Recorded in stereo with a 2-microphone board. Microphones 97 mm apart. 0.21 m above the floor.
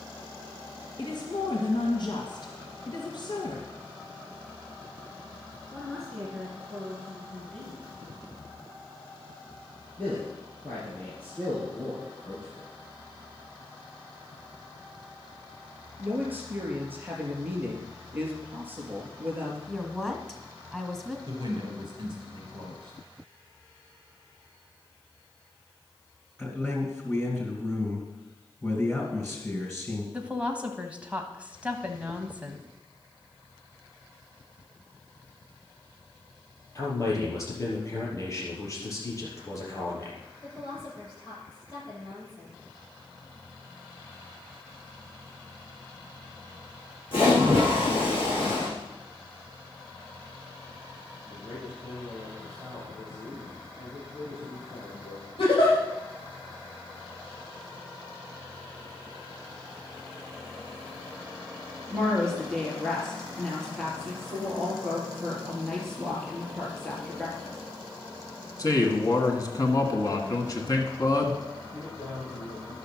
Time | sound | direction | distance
1.0 | a woman speaking | 50° left (ahead or behind) | 2 m
5.7 | a woman speaking | 5° left (ahead or behind) | 3 m
10.0 | a man speaking | 15° left (ahead or behind) | 4.5 m
16.0 | a man speaking | 20° right (ahead or behind) | 3.5 m
19.7 | a woman speaking | 5° left (ahead or behind) | 1.7 m
21.3 | a woman speaking | 45° right (ahead or behind) | 4 m
26.4 | a man speaking | 15° left (ahead or behind) | 2 m
30.1 | a woman speaking | 15° right (ahead or behind) | 1.2 m
36.8 | a man speaking | 30° left (ahead or behind) | 4.5 m
40.4 | a woman speaking | 45° left (ahead or behind) | 7.5 m
47.1 | a splash | 60° left (ahead or behind) | 6.5 m
51.2 | a man speaking | 25° left (ahead or behind) | 6.5 m
55.4 | a giggle | 60° left (ahead or behind) | 7 m
61.9 | a woman speaking | 10° left (ahead or behind) | 5 m
68.6 | a man speaking | 40° left (ahead or behind) | 1.8 m
71.7 | a man speaking | 25° left (ahead or behind) | 6.5 m